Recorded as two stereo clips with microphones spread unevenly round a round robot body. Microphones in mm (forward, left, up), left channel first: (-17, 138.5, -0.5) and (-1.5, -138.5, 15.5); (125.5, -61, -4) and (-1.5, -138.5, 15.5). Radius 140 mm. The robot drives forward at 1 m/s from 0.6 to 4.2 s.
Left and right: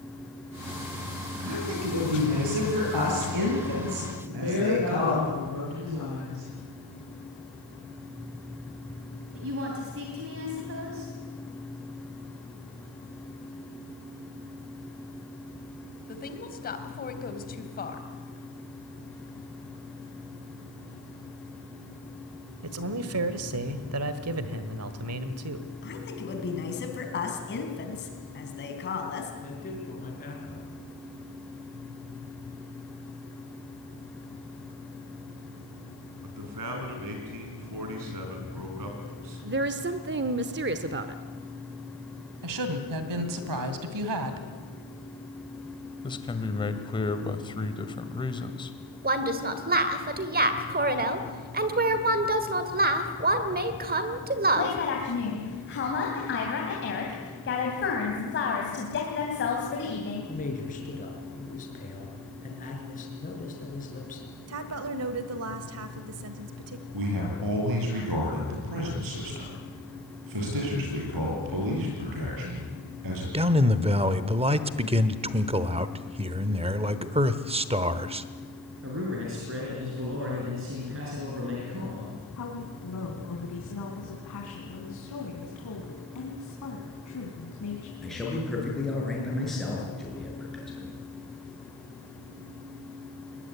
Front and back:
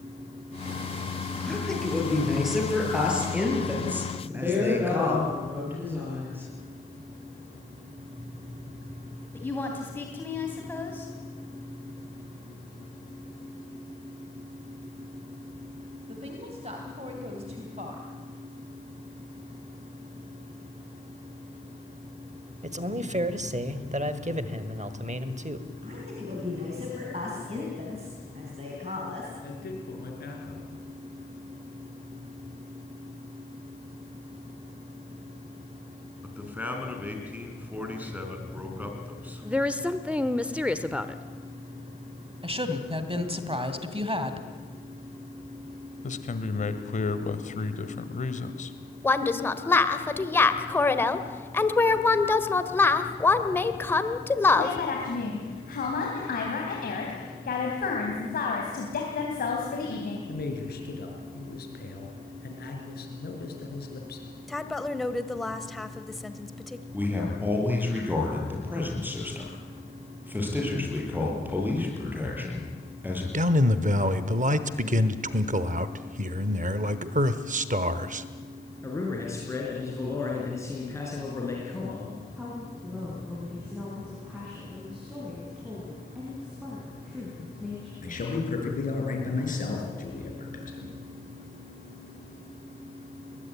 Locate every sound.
1.4 s a woman speaking: 55° right, 8.5 m; by 5.2 s 70° right, 7.5 m
4.2 s a woman speaking: 70° right, 9 m
9.3 s a woman speaking: 45° right, 3 m
16.1 s a woman speaking: 145° left, 3 m
22.6 s a man speaking: 115° right, 1.7 m
25.8 s a woman speaking: 145° left, 3.5 m
29.4 s a man speaking: 30° left, 5.5 m
36.2 s a man speaking: 70° right, 5.5 m
39.4 s a woman speaking: 60° right, 1.0 m
42.4 s a woman speaking: 95° right, 2.5 m
46.0 s a man speaking: 25° left, 1.9 m
49.0 s a woman speaking: 35° right, 1.9 m
54.5 s a woman speaking: 45° left, 3 m
60.3 s a man speaking: 30° left, 5 m
64.5 s a woman speaking: 55° right, 1.5 m
66.9 s a man speaking: 70° right, 8.5 m
73.3 s a man speaking: 150° right, 1.1 m
78.8 s a man speaking: 40° right, 5 m
82.4 s a woman speaking: 120° left, 3 m
88.0 s a man speaking: 5° left, 7.5 m